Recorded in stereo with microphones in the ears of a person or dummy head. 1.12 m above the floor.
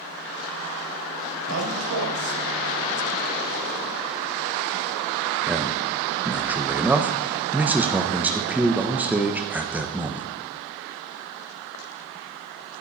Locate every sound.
1.5 s a man speaking: 65° right (ahead or behind), 6 m
5.5 s a man speaking: 10° right (ahead or behind), 1.2 m